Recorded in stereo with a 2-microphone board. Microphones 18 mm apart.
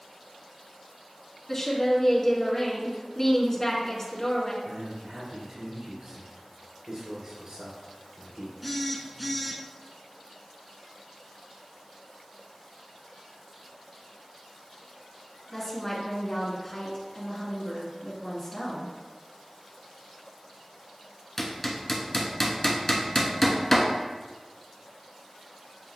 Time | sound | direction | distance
1.5 | a woman speaking | 25° left (ahead or behind) | 1.3 m
4.7 | a man speaking | 50° right (ahead or behind) | 1.9 m
8.6 | a phone buzzing | 5° left (ahead or behind) | 0.6 m
15.5 | a woman speaking | 25° left (ahead or behind) | 1.4 m
21.4 | hammering | 15° left (ahead or behind) | 0.7 m